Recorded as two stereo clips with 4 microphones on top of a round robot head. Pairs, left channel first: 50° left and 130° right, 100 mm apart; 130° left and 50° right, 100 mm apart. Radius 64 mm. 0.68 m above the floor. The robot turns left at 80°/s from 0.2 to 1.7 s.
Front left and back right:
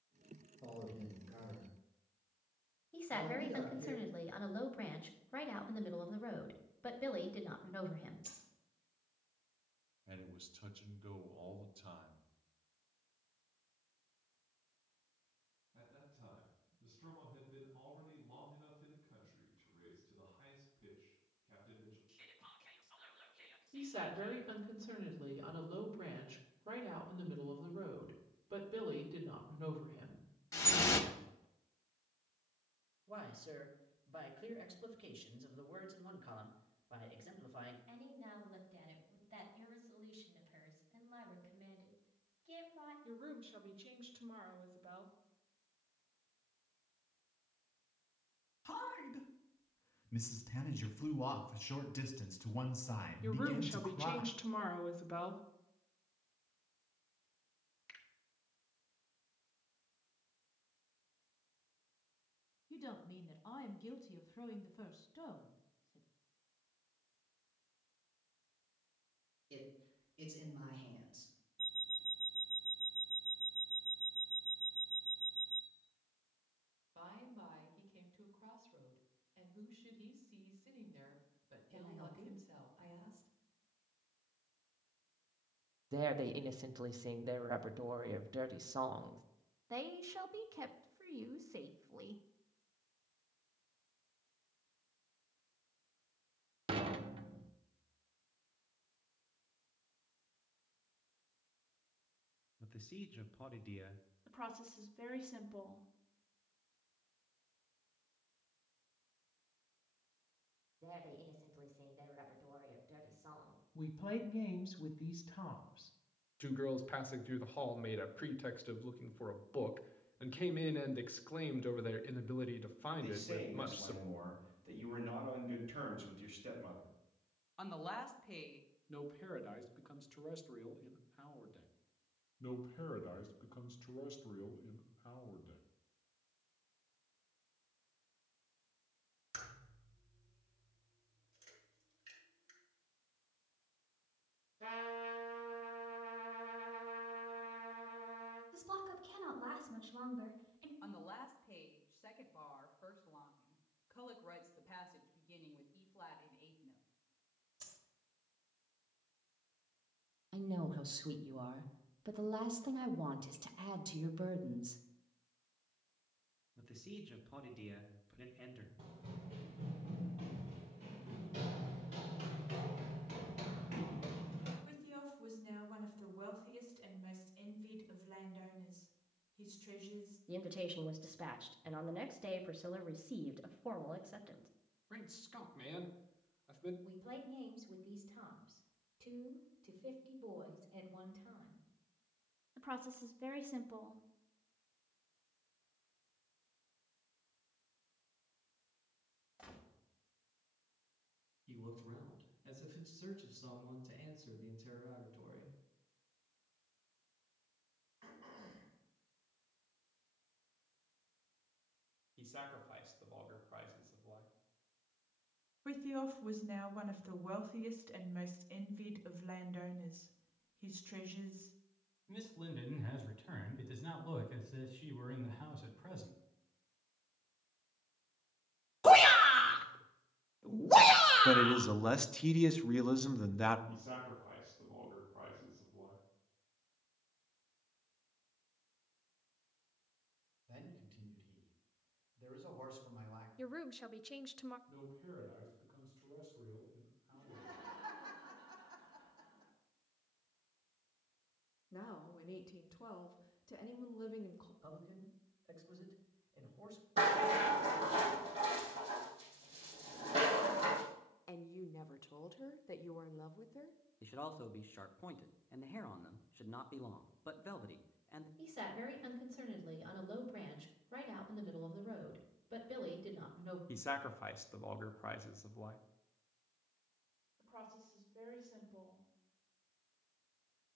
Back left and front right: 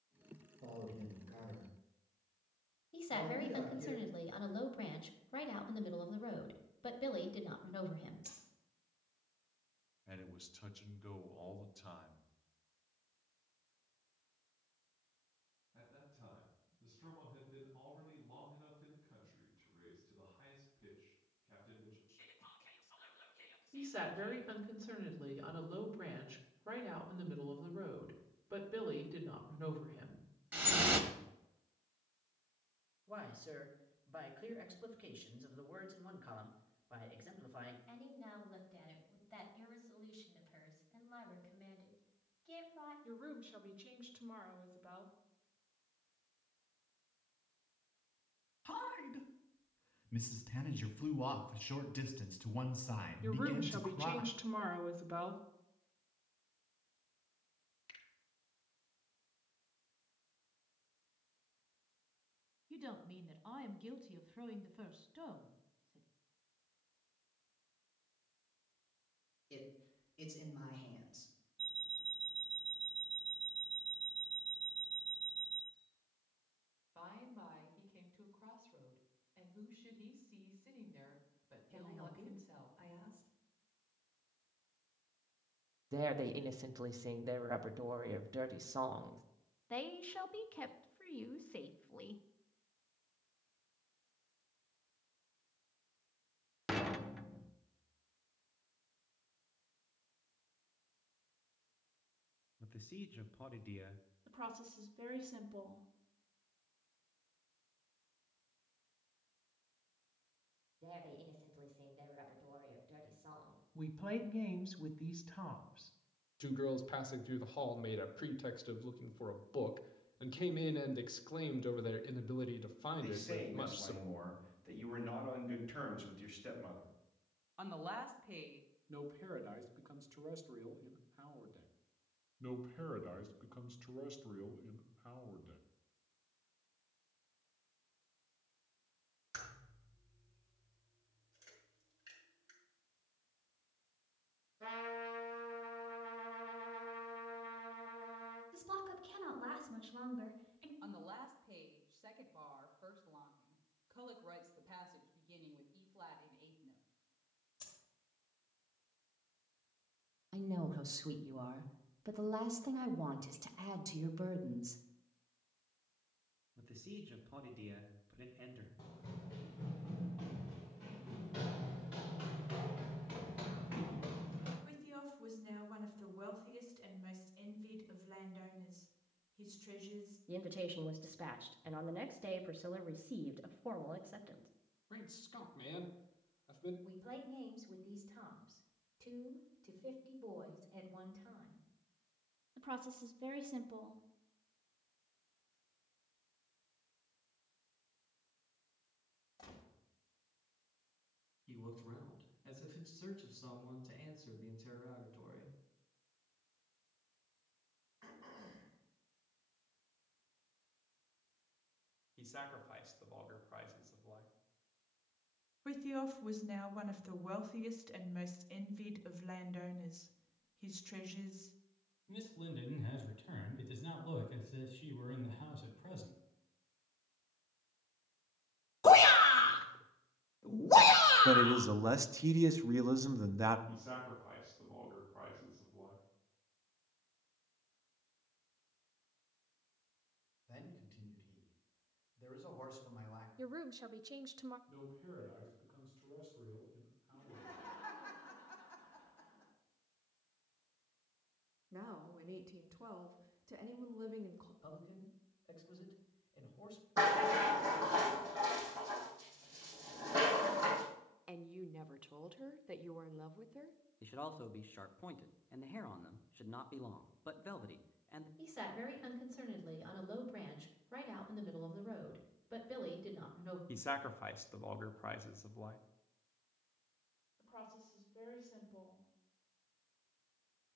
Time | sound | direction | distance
0.6 | a man speaking | 25° right | 3 m
2.9 | a woman speaking | 120° left | 1.2 m
8.2 | a dropped coin | 130° right | 3 m
10.1 | a man speaking | 140° right | 1.0 m
15.7 | a man speaking | 110° right | 5 m
22.1 | whispering | 155° left | 0.9 m
23.7 | a woman speaking | 110° right | 2.5 m
30.5 | dripping | 10° left | 1.2 m
33.1 | a man speaking | 125° right | 2.0 m
37.9 | a woman speaking | 140° right | 4.5 m
43.0 | a woman speaking | 125° right | 1.7 m
48.6 | a man speaking | 75° left | 1.2 m
53.2 | a woman speaking | 20° right | 0.9 m
57.9 | a finger snap | 130° left | 1.6 m
62.7 | a woman speaking | 20° left | 1.2 m
69.5 | a man speaking | 145° right | 2.5 m
71.6 | an alarm clock | 85° right | 0.7 m
77.0 | a woman speaking | 125° right | 2.5 m
81.7 | a woman speaking | 125° right | 2.5 m
85.9 | a woman speaking | 95° right | 0.7 m
89.7 | a woman speaking | 160° right | 0.7 m
96.7 | dishes clattering | 140° right | 0.7 m
102.6 | a man speaking | 100° left | 0.6 m
104.3 | a woman speaking | 50° right | 1.2 m
110.8 | a woman speaking | 75° right | 1.5 m
113.8 | a woman speaking | 50° left | 0.9 m
116.4 | a man speaking | 120° left | 0.8 m
123.0 | a man speaking | 145° right | 3 m
127.6 | a woman speaking | 25° right | 1.0 m
128.9 | a man speaking | 40° right | 1.0 m
132.4 | a man speaking | 20° left | 1.0 m
139.3 | a crack | 105° right | 2.5 m
144.6 | a trumpet | 115° right | 5 m
148.5 | a woman speaking | 90° right | 2 m
150.8 | a woman speaking | 10° right | 1.0 m
157.6 | a dropped coin | straight behind | 1.6 m
160.3 | a woman speaking | 100° right | 1.0 m
166.6 | a man speaking | 55° right | 1.0 m
168.8 | running footsteps | 170° right | 2 m
174.7 | a woman speaking | 105° right | 3.5 m
180.3 | a woman speaking | 80° right | 0.8 m
184.9 | a man speaking | 145° left | 1.1 m
186.8 | a woman speaking | 105° right | 2.5 m
192.6 | a woman speaking | 65° right | 0.9 m
199.4 | a gunshot | 155° left | 1.5 m
201.5 | a man speaking | 140° right | 4.5 m
208.0 | throat clearing | 105° right | 3.5 m
212.2 | a man speaking | 145° right | 1.9 m
215.7 | a woman speaking | 125° right | 1.0 m
222.1 | a man speaking | 150° left | 1.8 m
228.8 | a shout | 135° left | 0.7 m
231.2 | a man speaking | 30° right | 0.6 m
233.7 | a man speaking | 130° right | 3.5 m
240.5 | a man speaking | 160° right | 2.5 m
243.4 | a woman speaking | 40° right | 0.5 m
244.7 | a man speaking | 95° right | 2.5 m
247.1 | laughter | 160° right | 2.0 m
251.7 | a woman speaking | 5° left | 1.1 m
254.6 | a man speaking | 175° left | 1.9 m
257.0 | a rattle | 115° right | 4.5 m
261.3 | a woman speaking | 20° left | 0.7 m
264.0 | a man speaking | 85° left | 0.6 m
268.4 | a woman speaking | 135° right | 2.5 m
273.7 | a man speaking | 85° left | 0.6 m
277.4 | a woman speaking | 170° right | 2 m